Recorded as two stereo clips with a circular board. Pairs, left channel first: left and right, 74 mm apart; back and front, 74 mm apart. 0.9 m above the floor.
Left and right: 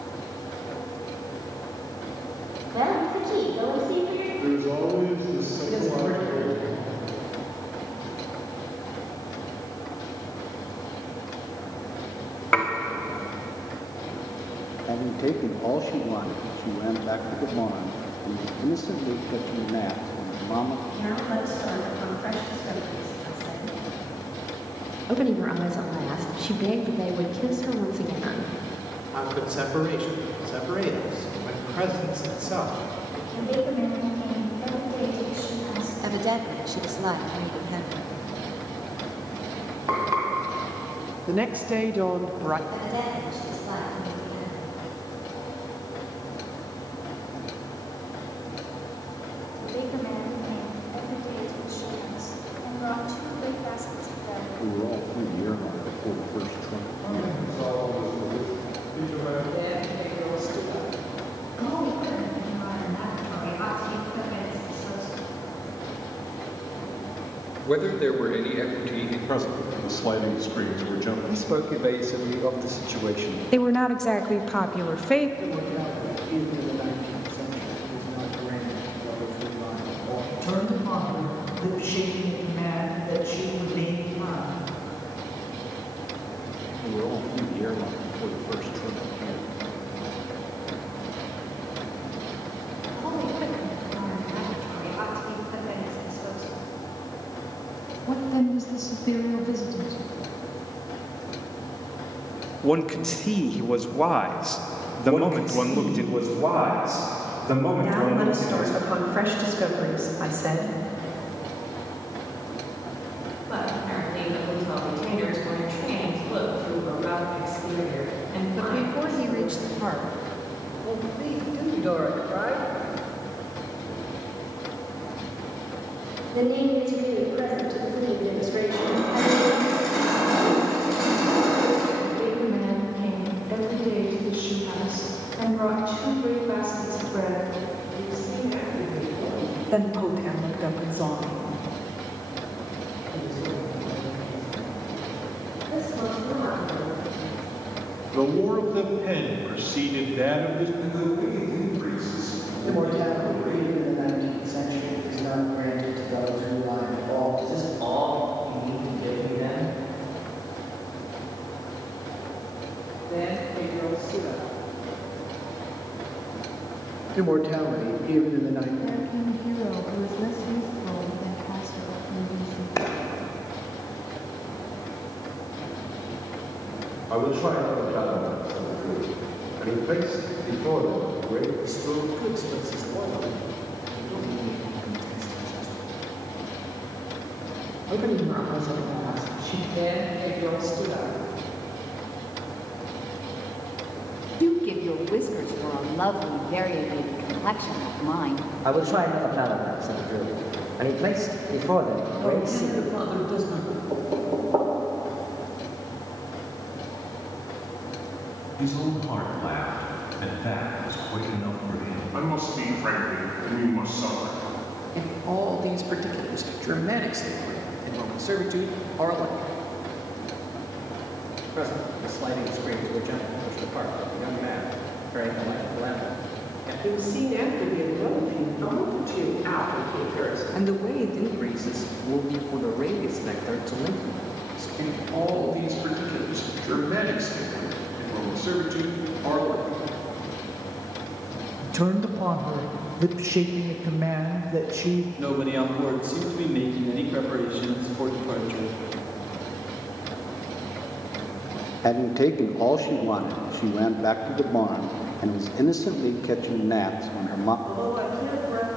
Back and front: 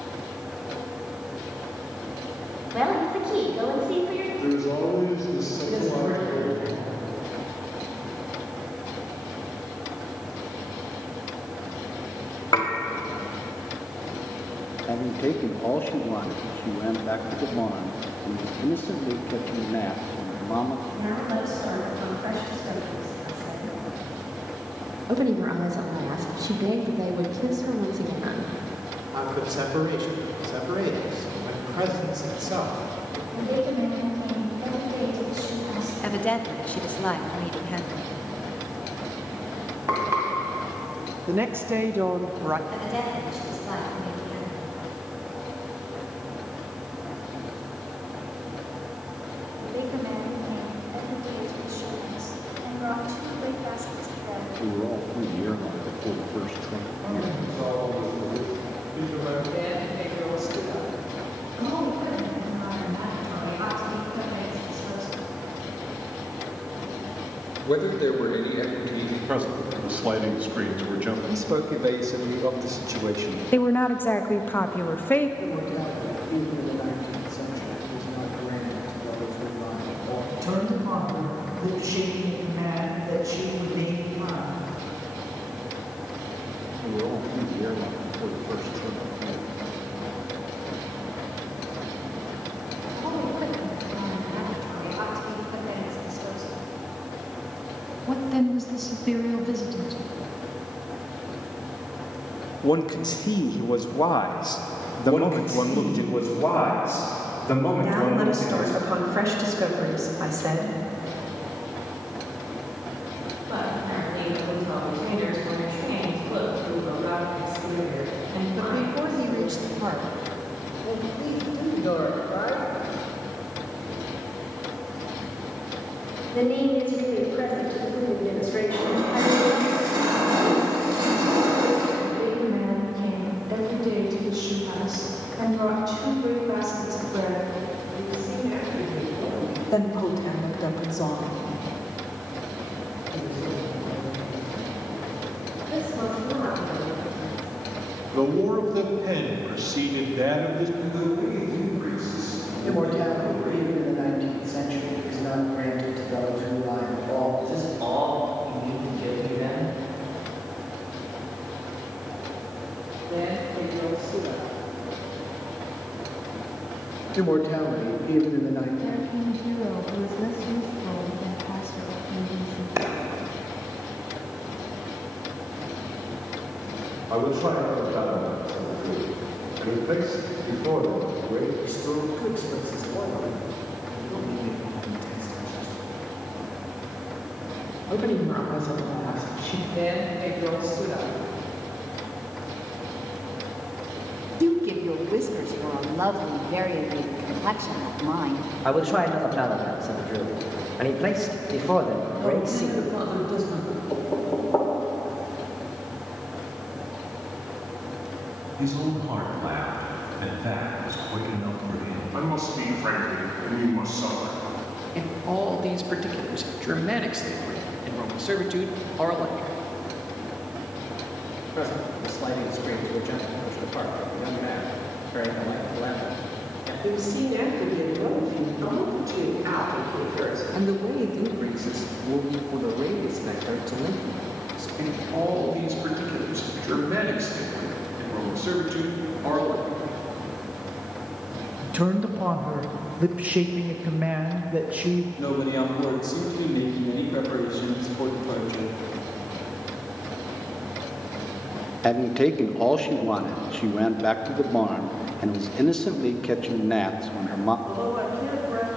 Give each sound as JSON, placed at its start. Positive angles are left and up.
{"t": 2.7, "sound": "a woman speaking", "azimuth_deg": -75, "distance_m": 2.0}
{"t": 4.4, "sound": "a man speaking", "azimuth_deg": -145, "distance_m": 2.5}
{"t": 5.7, "sound": "a man speaking", "azimuth_deg": -5, "distance_m": 1.9}
{"t": 12.5, "sound": "dishes clattering", "azimuth_deg": 165, "distance_m": 1.3}
{"t": 14.9, "sound": "a man speaking", "azimuth_deg": 125, "distance_m": 0.6}
{"t": 20.9, "sound": "a woman speaking", "azimuth_deg": 20, "distance_m": 4.5}
{"t": 25.1, "sound": "a woman speaking", "azimuth_deg": -10, "distance_m": 1.2}
{"t": 29.1, "sound": "a man speaking", "azimuth_deg": -15, "distance_m": 1.8}
{"t": 33.3, "sound": "a woman speaking", "azimuth_deg": 25, "distance_m": 4.0}
{"t": 36.0, "sound": "a woman speaking", "azimuth_deg": -110, "distance_m": 0.8}
{"t": 39.9, "sound": "frying", "azimuth_deg": -50, "distance_m": 2.0}
{"t": 41.3, "sound": "a woman speaking", "azimuth_deg": -35, "distance_m": 0.6}
{"t": 42.7, "sound": "a woman speaking", "azimuth_deg": -85, "distance_m": 3.5}
{"t": 49.6, "sound": "a woman speaking", "azimuth_deg": 40, "distance_m": 1.7}
{"t": 54.6, "sound": "a man speaking", "azimuth_deg": 85, "distance_m": 0.7}
{"t": 57.0, "sound": "a man speaking", "azimuth_deg": 40, "distance_m": 1.8}
{"t": 59.5, "sound": "a woman speaking", "azimuth_deg": -90, "distance_m": 3.0}
{"t": 61.6, "sound": "a woman speaking", "azimuth_deg": 25, "distance_m": 5.0}
{"t": 67.7, "sound": "a man speaking", "azimuth_deg": 165, "distance_m": 1.0}
{"t": 69.3, "sound": "a man speaking", "azimuth_deg": 65, "distance_m": 1.2}
{"t": 71.3, "sound": "a man speaking", "azimuth_deg": -40, "distance_m": 1.0}
{"t": 73.5, "sound": "a woman speaking", "azimuth_deg": 165, "distance_m": 0.6}
{"t": 75.4, "sound": "a man speaking", "azimuth_deg": -150, "distance_m": 2.0}
{"t": 80.3, "sound": "a man speaking", "azimuth_deg": 30, "distance_m": 3.0}
{"t": 86.8, "sound": "a man speaking", "azimuth_deg": 0, "distance_m": 1.3}
{"t": 93.0, "sound": "a woman speaking", "azimuth_deg": -30, "distance_m": 3.0}
{"t": 98.1, "sound": "a woman speaking", "azimuth_deg": 90, "distance_m": 1.2}
{"t": 102.6, "sound": "a man speaking", "azimuth_deg": 175, "distance_m": 0.7}
{"t": 105.1, "sound": "a man speaking", "azimuth_deg": -125, "distance_m": 2.5}
{"t": 107.8, "sound": "a woman speaking", "azimuth_deg": -35, "distance_m": 1.8}
{"t": 113.5, "sound": "a woman speaking", "azimuth_deg": 0, "distance_m": 3.5}
{"t": 118.6, "sound": "a woman speaking", "azimuth_deg": -20, "distance_m": 1.4}
{"t": 120.8, "sound": "a man speaking", "azimuth_deg": -165, "distance_m": 2.5}
{"t": 126.3, "sound": "a woman speaking", "azimuth_deg": -110, "distance_m": 2.5}
{"t": 128.7, "sound": "crushing", "azimuth_deg": 0, "distance_m": 4.5}
{"t": 132.0, "sound": "a woman speaking", "azimuth_deg": -25, "distance_m": 3.5}
{"t": 137.9, "sound": "a woman speaking", "azimuth_deg": -70, "distance_m": 3.0}
{"t": 139.7, "sound": "a woman speaking", "azimuth_deg": -155, "distance_m": 1.9}
{"t": 143.1, "sound": "a man speaking", "azimuth_deg": -65, "distance_m": 3.0}
{"t": 145.7, "sound": "a woman speaking", "azimuth_deg": -75, "distance_m": 4.5}
{"t": 148.1, "sound": "a man speaking", "azimuth_deg": -30, "distance_m": 1.3}
{"t": 150.8, "sound": "a man speaking", "azimuth_deg": -40, "distance_m": 5.0}
{"t": 152.7, "sound": "a man speaking", "azimuth_deg": -100, "distance_m": 4.0}
{"t": 157.4, "sound": "a man speaking", "azimuth_deg": -55, "distance_m": 5.0}
{"t": 163.1, "sound": "a woman speaking", "azimuth_deg": 20, "distance_m": 1.6}
{"t": 167.2, "sound": "a man speaking", "azimuth_deg": -150, "distance_m": 1.0}
{"t": 168.8, "sound": "a woman speaking", "azimuth_deg": 135, "distance_m": 1.2}
{"t": 172.8, "sound": "a clap", "azimuth_deg": 40, "distance_m": 1.5}
{"t": 177.1, "sound": "a man speaking", "azimuth_deg": -15, "distance_m": 3.5}
{"t": 181.6, "sound": "a man speaking", "azimuth_deg": -110, "distance_m": 2.5}
{"t": 187.9, "sound": "a woman speaking", "azimuth_deg": -105, "distance_m": 3.5}
{"t": 189.7, "sound": "a woman speaking", "azimuth_deg": -70, "distance_m": 3.0}
{"t": 194.4, "sound": "a woman speaking", "azimuth_deg": 35, "distance_m": 0.8}
{"t": 198.7, "sound": "a man speaking", "azimuth_deg": -85, "distance_m": 1.1}
{"t": 202.2, "sound": "a man speaking", "azimuth_deg": -15, "distance_m": 1.7}
{"t": 203.7, "sound": "knocking", "azimuth_deg": -115, "distance_m": 1.7}
{"t": 208.6, "sound": "a man speaking", "azimuth_deg": 40, "distance_m": 1.9}
{"t": 212.1, "sound": "a man speaking", "azimuth_deg": -35, "distance_m": 2.0}
{"t": 214.9, "sound": "a man speaking", "azimuth_deg": -75, "distance_m": 1.0}
{"t": 221.6, "sound": "a man speaking", "azimuth_deg": -135, "distance_m": 1.9}
{"t": 226.8, "sound": "a woman speaking", "azimuth_deg": -25, "distance_m": 2.5}
{"t": 228.6, "sound": "a woman speaking", "azimuth_deg": 35, "distance_m": 3.5}
{"t": 230.6, "sound": "a man speaking", "azimuth_deg": 5, "distance_m": 1.0}
{"t": 234.8, "sound": "a man speaking", "azimuth_deg": -45, "distance_m": 2.0}
{"t": 241.6, "sound": "a man speaking", "azimuth_deg": -65, "distance_m": 0.7}
{"t": 245.2, "sound": "a man speaking", "azimuth_deg": -160, "distance_m": 1.6}
{"t": 251.8, "sound": "a man speaking", "azimuth_deg": 100, "distance_m": 0.7}
{"t": 257.7, "sound": "a woman speaking", "azimuth_deg": -55, "distance_m": 2.0}